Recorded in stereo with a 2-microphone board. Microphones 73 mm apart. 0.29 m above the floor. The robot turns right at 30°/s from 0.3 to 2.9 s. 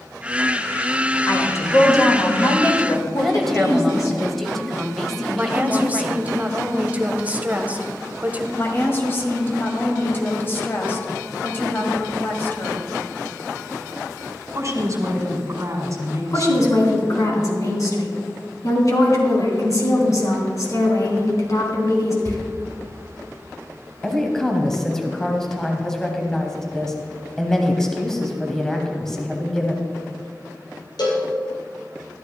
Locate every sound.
1.3 s a woman speaking: 60° left, 2 m; by 4.2 s 110° left, 2 m
3.2 s a woman speaking: centre (ahead or behind), 1.2 m
5.3 s a woman speaking: 20° right (ahead or behind), 1.1 m
8.6 s a woman speaking: 30° left (ahead or behind), 1.8 m
14.5 s a woman speaking: 45° right (ahead or behind), 1.9 m
16.3 s a woman speaking: 50° left (ahead or behind), 3 m
22.2 s a door slam: 45° left (ahead or behind), 4 m
24.0 s a woman speaking: 5° left (ahead or behind), 1.3 m
31.0 s a cowbell: 70° left (ahead or behind), 3 m